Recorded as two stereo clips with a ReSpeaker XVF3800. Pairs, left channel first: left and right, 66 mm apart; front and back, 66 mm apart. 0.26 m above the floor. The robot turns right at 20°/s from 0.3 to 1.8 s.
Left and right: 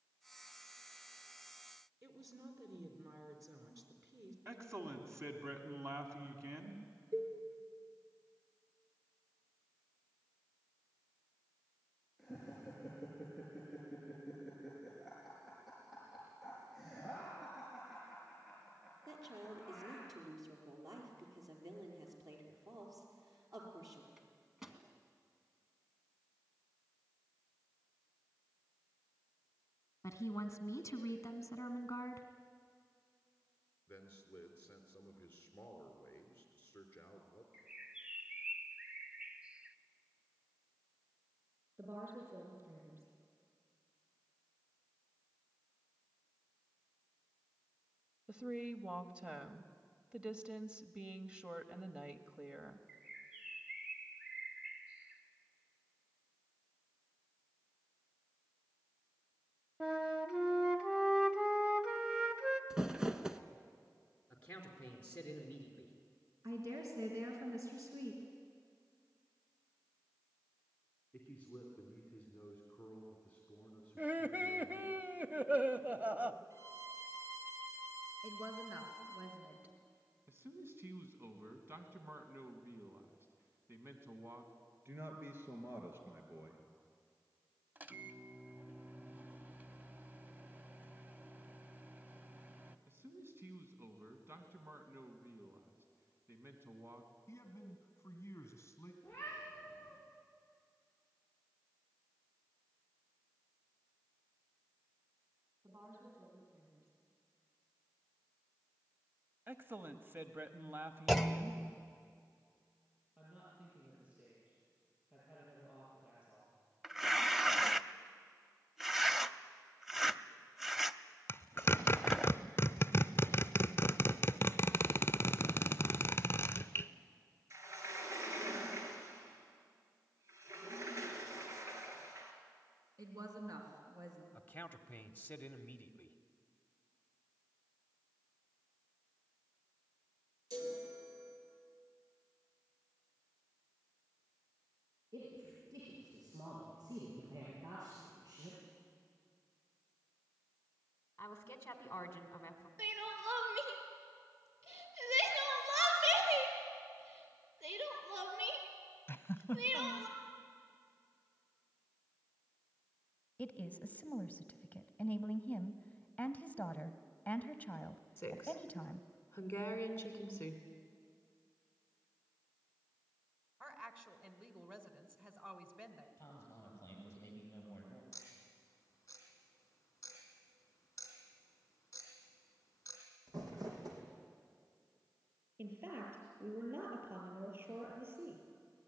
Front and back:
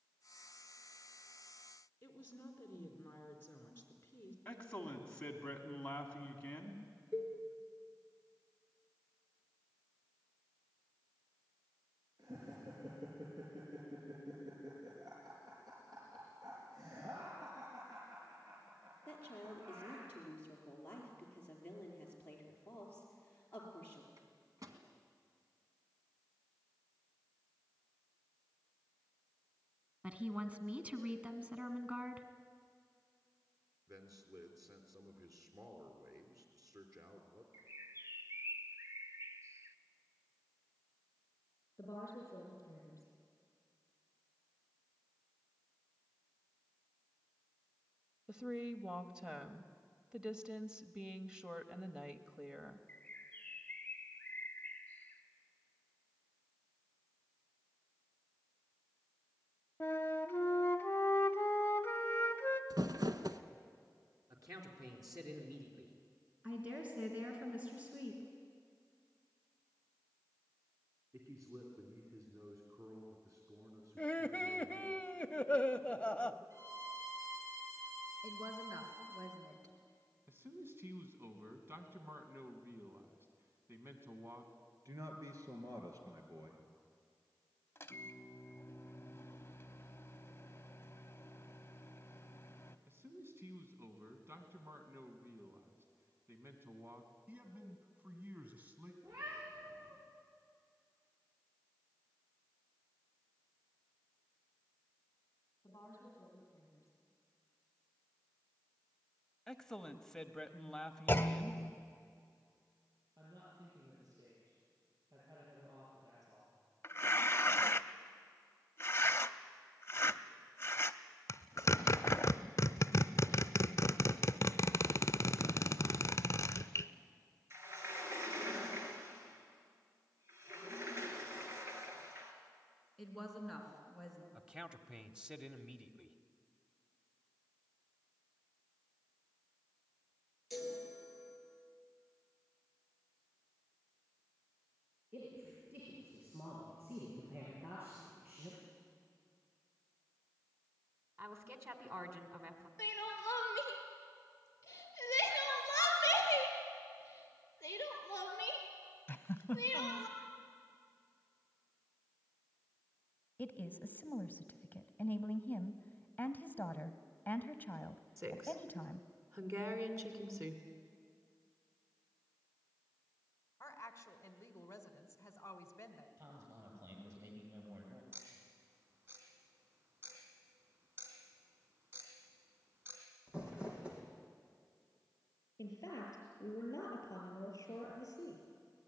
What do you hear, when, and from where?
2.0 s a woman speaking: 55° right, 4 m
4.5 s a man speaking: 65° right, 2.5 m
7.1 s a cowbell: 105° right, 4.5 m
12.2 s laughter: straight behind, 5 m
19.1 s a woman speaking: 65° right, 5 m
24.2 s a microwave: 170° right, 2 m
30.0 s a woman speaking: 115° left, 1.8 m
33.9 s a man speaking: 150° left, 3.5 m
37.5 s a bird: 160° right, 0.6 m
41.8 s a woman speaking: 40° right, 6.5 m
48.3 s a woman speaking: 125° right, 1.1 m
52.9 s a bird: 40° right, 1.6 m
59.8 s a flute: 20° right, 1.1 m
62.7 s crumpling: 170° right, 1.0 m
64.3 s a man speaking: 155° left, 4 m
66.4 s a woman speaking: 115° right, 3 m
71.1 s a man speaking: 155° left, 3 m
74.0 s laughter: 50° right, 1.0 m
76.5 s a violin: 135° right, 5.5 m
78.2 s a woman speaking: 155° right, 3.5 m
80.3 s a man speaking: 135° right, 2.5 m
84.8 s a man speaking: 145° right, 3.5 m
87.8 s a microwave: 35° right, 1.0 m
92.9 s a man speaking: 135° right, 2.5 m
97.3 s a man speaking: 125° left, 2.5 m
99.0 s a cat meowing: 160° left, 8.5 m
105.6 s a woman speaking: 45° right, 9 m
109.5 s a man speaking: 75° right, 1.1 m
111.1 s a clunk: 5° right, 1.2 m
113.2 s a man speaking: 160° right, 7 m
116.8 s tearing paper: 5° right, 0.6 m
121.3 s a zipper: 35° left, 0.6 m
127.5 s a sliding door: 130° right, 3.5 m
133.0 s a woman speaking: 90° right, 3 m
134.3 s a man speaking: 115° left, 1.1 m
140.5 s a chime: 90° right, 4 m
145.1 s a man speaking: 115° right, 6 m
151.2 s a woman speaking: 140° left, 2 m
152.8 s crying: 50° right, 3 m
159.1 s a giggle: 45° left, 0.9 m
163.4 s a woman speaking: 40° left, 1.1 m
168.2 s a woman speaking: 145° left, 2.5 m
173.6 s a woman speaking: 30° right, 1.6 m
176.2 s a man speaking: 145° left, 7.5 m
178.1 s ticking: 130° left, 4 m
183.3 s crumpling: 105° right, 4.5 m
185.6 s a woman speaking: 40° right, 7 m